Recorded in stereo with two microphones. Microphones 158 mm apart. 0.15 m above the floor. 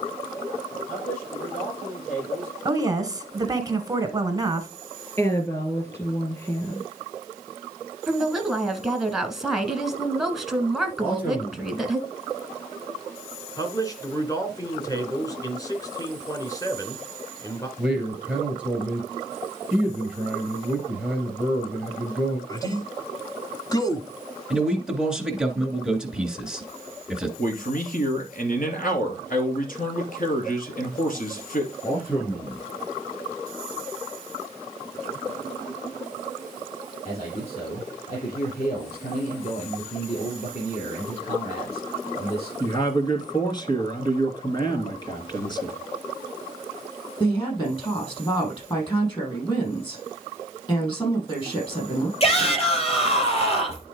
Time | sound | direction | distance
0.9 | a man speaking | 45° left (ahead or behind) | 6.5 m
2.6 | a woman speaking | 25° right (ahead or behind) | 1.4 m
5.2 | a woman speaking | 20° left (ahead or behind) | 3.5 m
8.1 | a woman speaking | centre (ahead or behind) | 1.3 m
11.0 | a man speaking | 50° left (ahead or behind) | 6 m
13.6 | a man speaking | 20° left (ahead or behind) | 1.9 m
17.8 | a man speaking | centre (ahead or behind) | 2 m
22.5 | a man speaking | 25° left (ahead or behind) | 1.4 m
24.5 | a man speaking | 5° right (ahead or behind) | 2 m
27.4 | a man speaking | 60° left (ahead or behind) | 2.5 m
31.8 | a man speaking | 30° left (ahead or behind) | 6 m
37.0 | a man speaking | 45° left (ahead or behind) | 3.5 m
42.6 | a man speaking | 25° left (ahead or behind) | 2 m
47.2 | a woman speaking | 30° left (ahead or behind) | 4.5 m
52.2 | a shout | 40° left (ahead or behind) | 4 m